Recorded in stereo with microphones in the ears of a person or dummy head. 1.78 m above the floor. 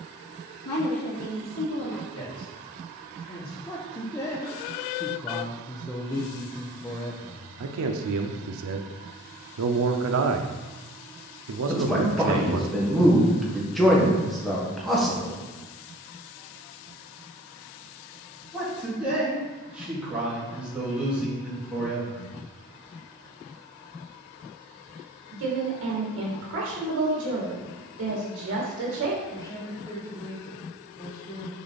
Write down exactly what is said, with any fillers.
My version is simple enough. Yes, and scratch to death. He promises they'll live with him forever. I can't see him, he said. No more could I. It wasn't That's why the body was then moved to rejoin him as though possible. What today? She cried, as though losing him forever. Given an impressionable jury, there's just a chance.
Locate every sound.
0.7 s a woman speaking: 80° left, 2.5 m
2.1 s a man speaking: 30° left (ahead or behind), 3 m
3.7 s a man speaking: 15° left (ahead or behind), 0.8 m
7.6 s a man speaking: 75° right (ahead or behind), 0.8 m
11.7 s a man speaking: centre (ahead or behind), 1.6 m
18.5 s a man speaking: 5° right (ahead or behind), 3 m
25.3 s a woman speaking: 70° right (ahead or behind), 2.5 m
29.3 s a woman speaking: 15° left (ahead or behind), 1.9 m